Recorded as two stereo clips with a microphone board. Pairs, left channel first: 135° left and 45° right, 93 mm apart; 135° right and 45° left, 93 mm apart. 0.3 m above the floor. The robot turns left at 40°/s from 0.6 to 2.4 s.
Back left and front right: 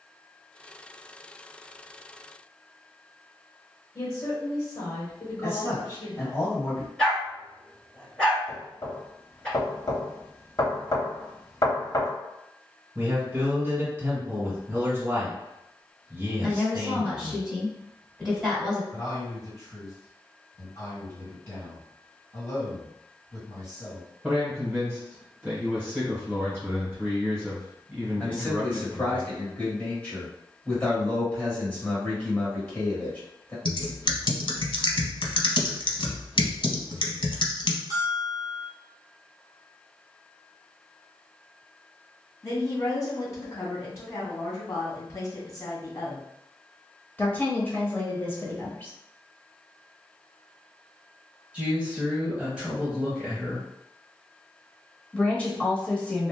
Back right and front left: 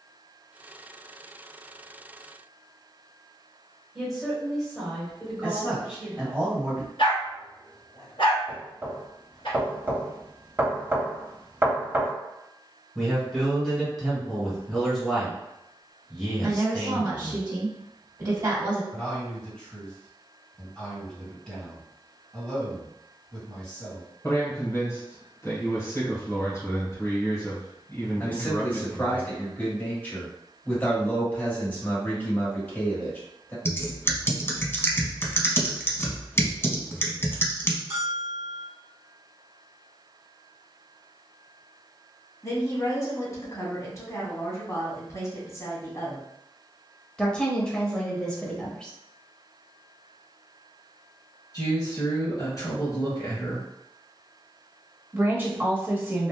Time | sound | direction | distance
4.0 | a woman speaking | 130° left | 1.3 m
5.4 | a man speaking | 105° left | 1.6 m
7.0 | a dog barking | 145° right | 1.5 m
8.5 | knocking | 100° left | 0.9 m
12.9 | a man speaking | 45° right | 1.4 m
16.4 | a woman speaking | 40° left | 1.5 m
18.9 | a man speaking | 150° left | 1.8 m
24.2 | a man speaking | 105° right | 1.7 m
28.2 | a man speaking | 175° right | 1.4 m
33.6 | typing on a keyboard | 160° left | 0.6 m
37.9 | a bell | straight ahead | 1.1 m
42.4 | a woman speaking | straight behind | 1.8 m
47.2 | a woman speaking | 160° left | 0.9 m
51.5 | a man speaking | 120° right | 1.8 m
55.1 | a woman speaking | 75° left | 1.1 m